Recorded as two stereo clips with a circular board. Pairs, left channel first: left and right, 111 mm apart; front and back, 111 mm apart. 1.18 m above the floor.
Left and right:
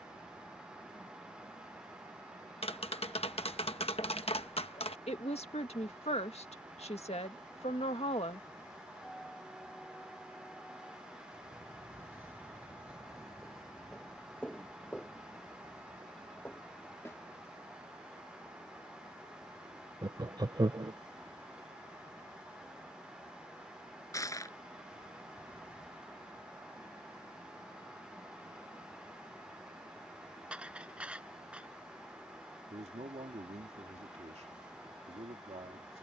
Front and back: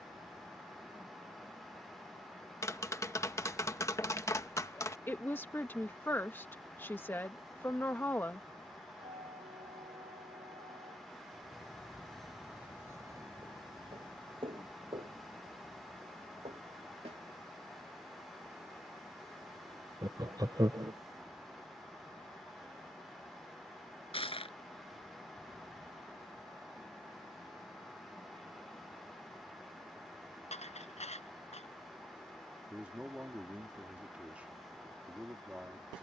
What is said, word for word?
"It whispered to me first," she said, "from Norhala." There was no longer room for hesitation. The will of God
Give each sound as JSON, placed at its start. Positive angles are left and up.
{"t": 2.6, "sound": "tapping", "azimuth_deg": 65}
{"t": 5.1, "sound": "a woman speaking", "azimuth_deg": 70}
{"t": 8.9, "sound": "a flute", "azimuth_deg": 180}
{"t": 11.5, "sound": "footsteps", "azimuth_deg": -45}
{"t": 17.1, "sound": "a snare drum", "azimuth_deg": 155}
{"t": 20.0, "sound": "laughter", "azimuth_deg": -135}
{"t": 24.1, "sound": "crushing", "azimuth_deg": 30}
{"t": 30.5, "sound": "dishes clattering", "azimuth_deg": -10}
{"t": 32.7, "sound": "a man speaking", "azimuth_deg": -100}